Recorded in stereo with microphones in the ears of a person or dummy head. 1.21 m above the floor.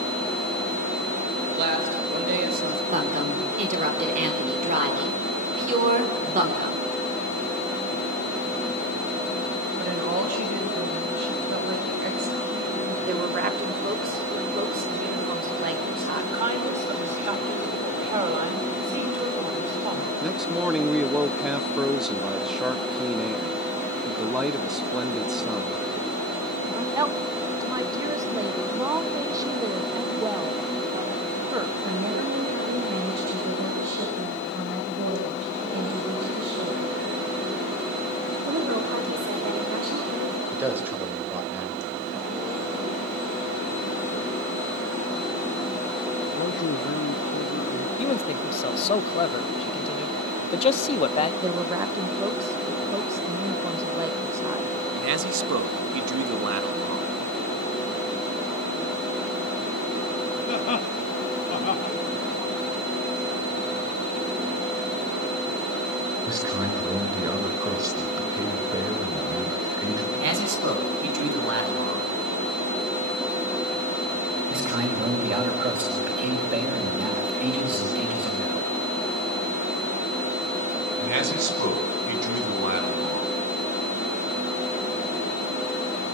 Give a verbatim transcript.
Last, one day is some... Bunkum, interrupted Anthony dryly. Pure bunkum. But in all she did for him, she felt like exile. They were wrapped in cloaks, cloaks and uniforms of blankets. The kindness of his captain, Caroline, seemed to adorn his home. Next morning we awoke half frozen by the sharp, keen air, with the light of a splendid sun. My health to my dearest lady, long may she live and well. Her, I never knew how you managed to prevent the shipment on that voyage and to lose the ship. The liberal party said very much to you. It does trouble me a lot now. Humans think themselves so clever, she continued. But just see what that... They were wrapped in cloaks, with cloaks and uniforms of light inside. And as he spoke, he drew the lad along. This kind rolled the other across the decayed veil in the middle. As he spoke, he drew the lad along. This kind rolled the outer crust of the decayed veil in the mammoth ages and ages ago. And as he spoke, he drew the lad along.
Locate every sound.
1.5 s a man speaking: 60° right (ahead or behind), 4.5 m
2.9 s a woman speaking: 45° right (ahead or behind), 4 m
9.8 s a woman speaking: 60° right (ahead or behind), 5 m
13.1 s a woman speaking: 50° right (ahead or behind), 4 m
16.2 s a woman speaking: 40° right (ahead or behind), 7 m
20.2 s a man speaking: 5° right (ahead or behind), 0.7 m
26.8 s a woman speaking: 20° right (ahead or behind), 1.2 m
31.8 s a woman speaking: 75° right (ahead or behind), 7.5 m
38.5 s a woman speaking: 85° right, 3.5 m
40.5 s a man speaking: 15° right (ahead or behind), 6.5 m
46.4 s a man speaking: 60° left (ahead or behind), 0.8 m
48.0 s a man speaking: 35° left (ahead or behind), 0.7 m
51.4 s a woman speaking: 20° right (ahead or behind), 0.7 m
55.0 s a man speaking: 85° right, 1.1 m
60.5 s laughter: 40° left (ahead or behind), 1.2 m
66.3 s a man speaking: 20° right (ahead or behind), 5 m
70.1 s a man speaking: 75° right (ahead or behind), 8.5 m
74.5 s a man speaking: 45° right (ahead or behind), 5.5 m
81.0 s a man speaking: 70° right (ahead or behind), 8.5 m